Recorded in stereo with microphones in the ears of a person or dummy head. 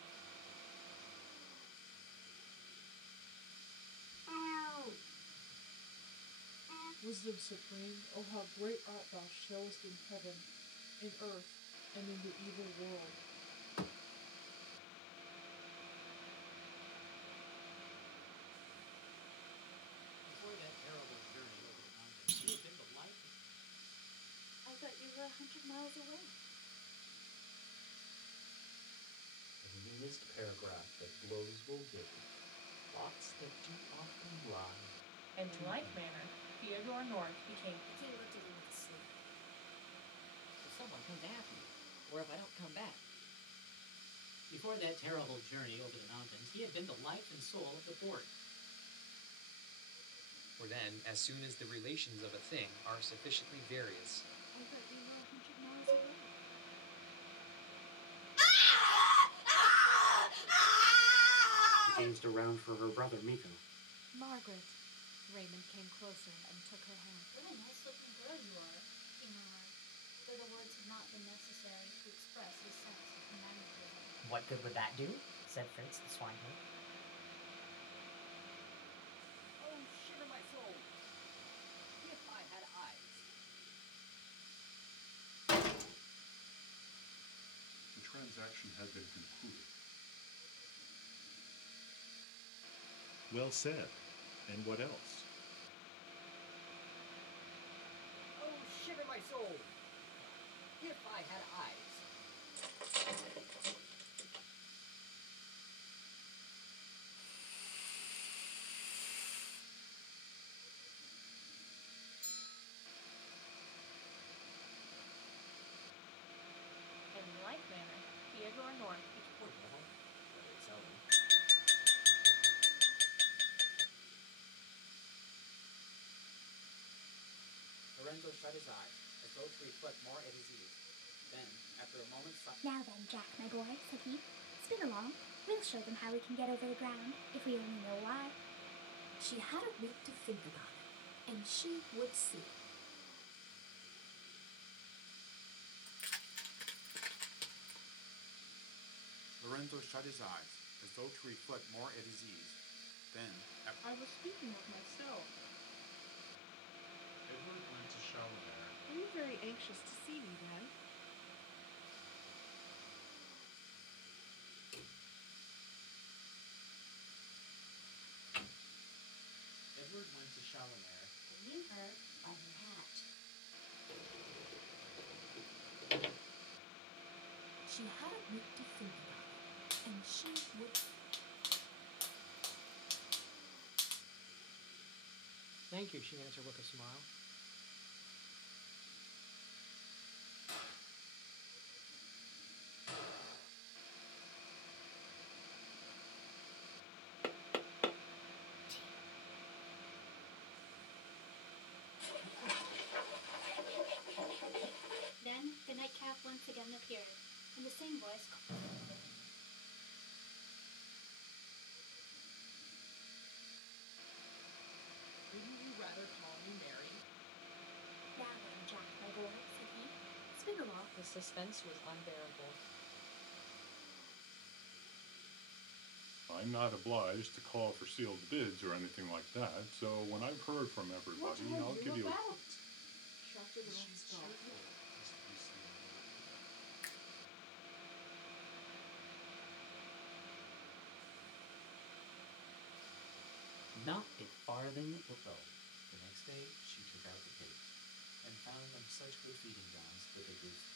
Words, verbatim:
Wisdom supreme, oh how great art thou showest in heaven, in earth, and in the evil world. Before that terrible journey over the mountain, you had been to life. I thought you were a hundred miles away. The meanest paragraph that blows will give, thoughts that do often lie. And in like manner, Theodore North became... I can't let you with sleep. If someone comes after you, or if I don't come back. Before that terrible journey over the mountains, he had been the life and soul of the board. For then, as soon as the relations of a thing are sufficiently various... I thought you were a hundred miles away. She gazed around for her brother, Miko. Margaret. Raymond came closer and took her hand. What a nice-looking girl you are, he murmured, though the words had not been necessary to express his sense of humanity. What good would that do? Said Fritz, the swineherd. Oh, shiver my soul! If I had eyes. The transaction had been concluded. Well said. And what else? Oh, shiver my soul! If I had eyes. And in like manner, Theodore North became... Lorenzo shut his eyes, as though to reflect more at his ease. Then, after a moment's silence... Now then, Jack, my boy, said he, spin along. We'll show them how we can get over the ground, if we only know why. She had a week to think about it, and she would see. Lorenzo shut his eyes, as though to reflect more at his ease. Then, after... I was speaking of myself. Edward went to Chalamet. Were you very anxious to see me then? Edward went to Chalamet. I knew her by her hat. She had a week to think about it, and she would... Thank you, she answered with a smile. Then the nightcap once again appeared, and the same voice called. Wouldn't you rather call me Mary? Now then, Jack, my boy, said he. Spin along. The suspense was unbearable. I'm not obliged to call for sealed bids or anything like that, so when I've heard from everybody, I'll give you... What are you about? Chapter the She's cheerful. Not a farthing will go. The next day, she took out the pigs, and found them such good feeding grounds that they grew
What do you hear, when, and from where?
4.1 s a cat meowing: 10° left (ahead or behind), 1.3 m; by 6.9 s 30° left (ahead or behind), 1.7 m
7.0 s a woman speaking: 60° left (ahead or behind), 1.9 m
13.8 s a thud: 65° left (ahead or behind), 2.5 m
20.3 s a man speaking: 75° left (ahead or behind), 1.4 m
22.3 s a clunk: 30° right (ahead or behind), 0.5 m
24.6 s a woman speaking: 30° left (ahead or behind), 0.9 m
29.6 s a woman speaking: 75° left (ahead or behind), 2.5 m
35.4 s a woman speaking: 15° right (ahead or behind), 1.1 m
37.9 s a woman speaking: 80° left, 2 m
40.6 s a man speaking: 40° left (ahead or behind), 1.3 m
44.5 s a man speaking: 80° left, 1.8 m
50.6 s a man speaking: 55° right (ahead or behind), 1.0 m
54.5 s a woman speaking: 80° left, 1.5 m
55.9 s dishes clattering: 45° right (ahead or behind), 1.1 m
58.4 s a scream: 80° left, 2 m
61.9 s a man speaking: 65° left (ahead or behind), 1.5 m
64.1 s a woman speaking: 35° right (ahead or behind), 0.6 m
67.3 s a woman speaking: 70° left (ahead or behind), 1.9 m
74.2 s a man speaking: 35° left (ahead or behind), 1.1 m
79.6 s a man speaking: 30° right (ahead or behind), 0.8 m
85.5 s a door slam: 65° left (ahead or behind), 2.5 m
88.0 s a man speaking: 70° left (ahead or behind), 2.5 m
93.3 s a man speaking: 55° left (ahead or behind), 0.5 m
98.4 s a man speaking: 20° left (ahead or behind), 1.1 m
102.6 s a rattle: 30° right (ahead or behind), 1.5 m
107.2 s a hiss: 55° left (ahead or behind), 0.7 m
112.2 s a bell: 20° left (ahead or behind), 1.0 m
117.1 s a woman speaking: 10° left (ahead or behind), 0.7 m
119.4 s a man speaking: 80° left, 1.8 m
121.1 s tapping: 50° left (ahead or behind), 1.4 m
128.0 s a man speaking: 70° left (ahead or behind), 2.0 m
132.6 s a woman speaking: 40° right (ahead or behind), 0.6 m
139.2 s a woman speaking: 60° right (ahead or behind), 1.0 m
145.9 s keys jangling: 30° left (ahead or behind), 0.7 m
149.4 s a man speaking: 60° right (ahead or behind), 0.7 m
153.8 s a woman speaking: 55° left (ahead or behind), 1.5 m
157.3 s a man speaking: 75° left (ahead or behind), 1.1 m
158.9 s a woman speaking: 40° left (ahead or behind), 0.5 m
164.7 s a drawer: 55° left (ahead or behind), 1.8 m
169.8 s a man speaking: 60° left (ahead or behind), 1.2 m
171.3 s a woman speaking: 75° left (ahead or behind), 2.5 m
173.9 s a sliding door: 35° left (ahead or behind), 1.0 m
177.7 s a woman speaking: 70° right (ahead or behind), 0.9 m
179.7 s a pop: 20° left (ahead or behind), 0.6 m
185.7 s a man speaking: 5° right (ahead or behind), 0.5 m
190.5 s a gunshot: 60° left (ahead or behind), 2.5 m
197.2 s knocking: 10° left (ahead or behind), 0.5 m
198.7 s whispering: 30° left (ahead or behind), 0.9 m
202.0 s dishes clattering: 65° left (ahead or behind), 1.6 m
205.2 s a woman speaking: 80° left, 2.5 m
208.5 s an explosion: 55° left (ahead or behind), 1.5 m
215.3 s a woman speaking: 75° left (ahead or behind), 1.1 m
218.2 s a woman speaking: 60° left (ahead or behind), 1.3 m
221.0 s a woman speaking: 20° left (ahead or behind), 0.9 m
226.3 s a man speaking: 35° right (ahead or behind), 0.7 m
231.2 s a woman speaking: 55° left (ahead or behind), 1.0 m
233.6 s a man speaking: 75° left (ahead or behind), 2.5 m
236.8 s a finger snap: 75° left (ahead or behind), 0.9 m
243.7 s a man speaking: 40° left (ahead or behind), 1.2 m
245.2 s a man speaking: 75° left (ahead or behind), 2.5 m